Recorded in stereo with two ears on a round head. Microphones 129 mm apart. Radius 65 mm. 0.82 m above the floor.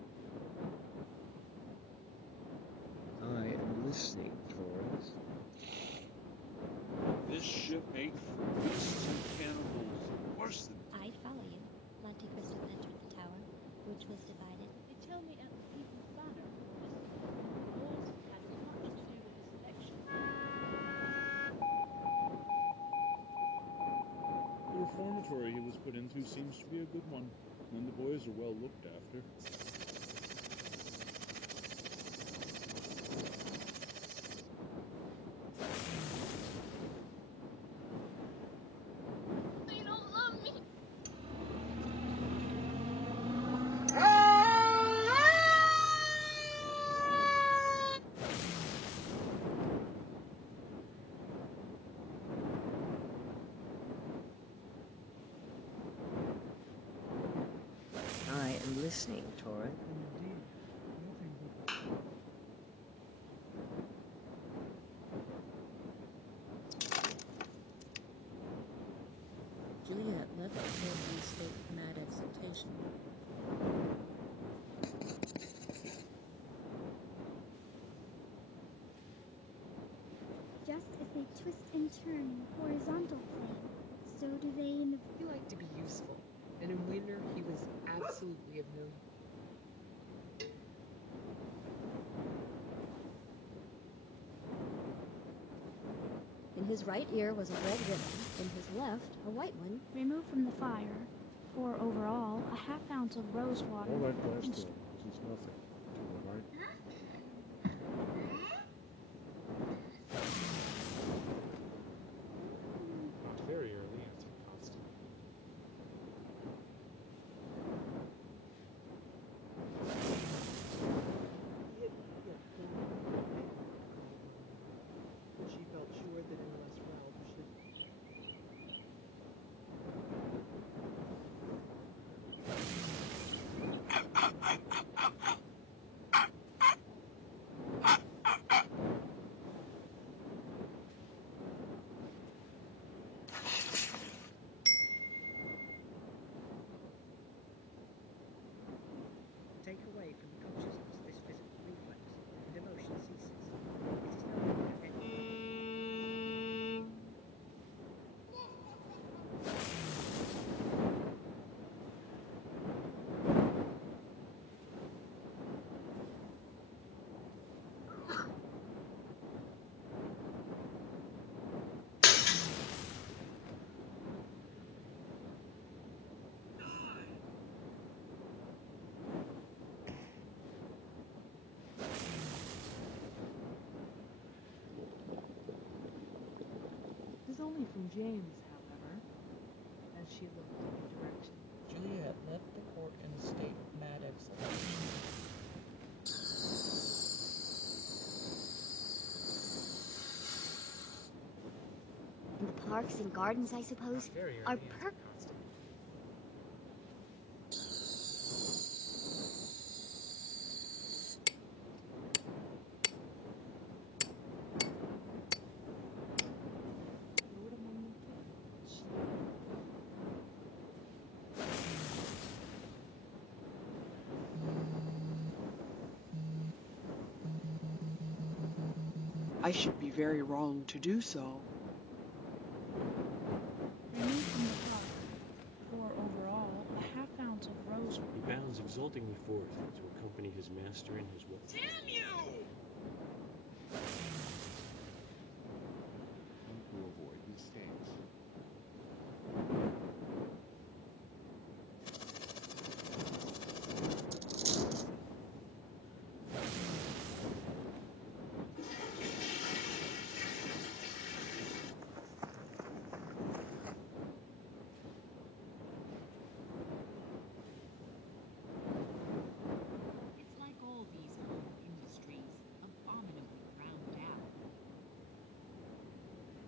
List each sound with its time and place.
3.2 s a man speaking: 35° left (ahead or behind); by 5.2 s 25° left (ahead or behind)
5.5 s a rattle: 65° right (ahead or behind)
7.3 s a man speaking: 50° left (ahead or behind)
10.9 s a woman speaking: 35° right (ahead or behind)
14.9 s a woman speaking: 55° right (ahead or behind)
20.0 s a flute: 75° left (ahead or behind)
21.6 s an alarm: 30° left (ahead or behind)
24.7 s a man speaking: 30° left (ahead or behind)
29.4 s typing on a keyboard: 65° right (ahead or behind)
39.7 s crying: 75° left (ahead or behind)
41.0 s a siren: 40° right (ahead or behind); by 48.0 s 5° left (ahead or behind)
58.3 s a man speaking: 5° left (ahead or behind)
59.9 s a man speaking: 65° right (ahead or behind)
61.7 s a clap: centre (ahead or behind)
66.7 s breaking glass: 50° left (ahead or behind)
69.8 s a woman speaking: 25° right (ahead or behind)
74.8 s writing: 30° left (ahead or behind)
80.7 s a woman speaking: 65° left (ahead or behind)
85.2 s a woman speaking: 60° right (ahead or behind)
88.0 s a dog barking: 10° right (ahead or behind)
90.4 s a cowbell: 85° right
96.6 s a woman speaking: 25° left (ahead or behind)
99.9 s a woman speaking: centre (ahead or behind)
103.7 s a man speaking: 35° left (ahead or behind)
106.5 s a child speaking: 75° right (ahead or behind)
113.2 s a man speaking: 45° right (ahead or behind)
121.7 s a woman speaking: 60° right (ahead or behind)
127.6 s a bird: 20° right (ahead or behind)
133.9 s a dog barking: 75° left (ahead or behind)
143.3 s a sneeze: 15° left (ahead or behind)
144.7 s a chime: 30° right (ahead or behind)
149.6 s a man speaking: 55° left (ahead or behind)
155.0 s a violin: 45° left (ahead or behind)
158.3 s laughter: 55° left (ahead or behind)
167.9 s a sneeze: 20° left (ahead or behind)
172.0 s breaking glass: 70° left (ahead or behind)
176.6 s a shout: 70° right (ahead or behind)
179.9 s a gunshot: 15° right (ahead or behind)
184.6 s boiling: 45° right (ahead or behind)
187.3 s a woman speaking: 25° left (ahead or behind)
191.7 s a woman speaking: 40° right (ahead or behind)
196.1 s laughter: 20° left (ahead or behind)
202.4 s a woman speaking: 5° left (ahead or behind)
203.9 s a man speaking: 75° left (ahead or behind)
207.5 s laughter: 55° right (ahead or behind)
211.3 s hammering: 30° left (ahead or behind)
217.3 s a woman speaking: 30° right (ahead or behind)
224.2 s a phone buzzing: 60° right (ahead or behind)
229.4 s a woman speaking: 5° right (ahead or behind)
233.9 s a woman speaking: 65° right (ahead or behind)
238.2 s a man speaking: 60° right (ahead or behind)
241.5 s a shout: 80° left
246.4 s a man speaking: 25° left (ahead or behind)
251.8 s typing on a keyboard: 35° left (ahead or behind)
254.1 s a dropped coin: 45° right (ahead or behind)
258.6 s a toilet flushing: 55° left (ahead or behind)
261.8 s running footsteps: 25° right (ahead or behind); by 263.8 s 10° right (ahead or behind)
270.2 s a woman speaking: 45° right (ahead or behind)